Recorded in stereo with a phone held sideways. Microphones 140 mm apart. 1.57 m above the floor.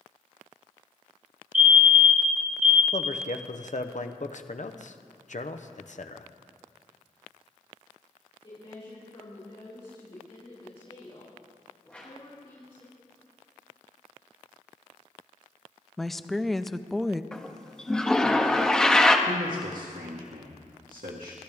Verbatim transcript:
Clover's gift was a set of blank books for notes, journals, et cetera. It measured from the nose to the end of the tail. My experience with Boyd. Who is this screen? Said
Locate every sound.
1.5 s a fire alarm: 80° right, 5 m
2.9 s a man speaking: 60° left (ahead or behind), 0.8 m
8.4 s a woman speaking: 45° left (ahead or behind), 5.5 m
11.8 s a whoosh: 10° left (ahead or behind), 3.5 m
16.0 s a woman speaking: centre (ahead or behind), 0.5 m
17.3 s a toilet flushing: 5° left (ahead or behind), 1.1 m
19.3 s a man speaking: 85° right, 1.6 m